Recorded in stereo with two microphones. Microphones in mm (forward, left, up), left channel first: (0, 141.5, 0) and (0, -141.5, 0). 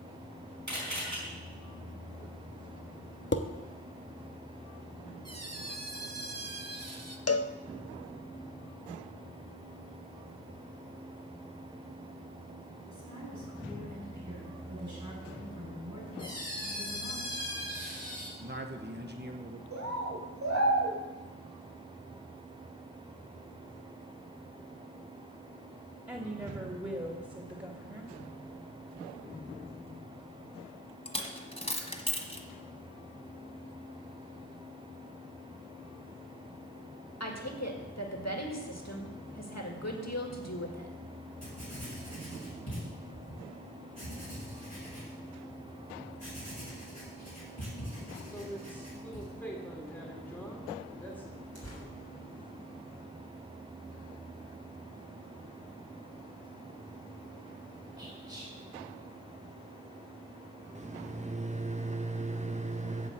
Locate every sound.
0.7 s a camera shutter: 85° right, 5 m
3.3 s dishes clattering: 40° left (ahead or behind), 0.7 m
5.2 s a squeak: 65° right (ahead or behind), 0.9 m
7.3 s a cowbell: 55° left (ahead or behind), 0.6 m
12.9 s a woman speaking: 85° right, 7 m
16.2 s a squeak: 60° left (ahead or behind), 5.5 m
18.4 s a man speaking: 35° right (ahead or behind), 1.2 m
19.7 s a bird: 70° right (ahead or behind), 2.5 m
26.1 s a woman speaking: 20° right (ahead or behind), 1.9 m
31.1 s a dropped coin: 20° left (ahead or behind), 1.3 m
37.2 s a woman speaking: 65° left (ahead or behind), 1.9 m
41.4 s writing: 55° left (ahead or behind), 7.5 m
48.3 s a woman speaking: 5° left (ahead or behind), 3.5 m
51.5 s tearing paper: 60° left (ahead or behind), 4.5 m
58.0 s whispering: 25° right (ahead or behind), 2.5 m
60.8 s a microwave: 25° right (ahead or behind), 0.6 m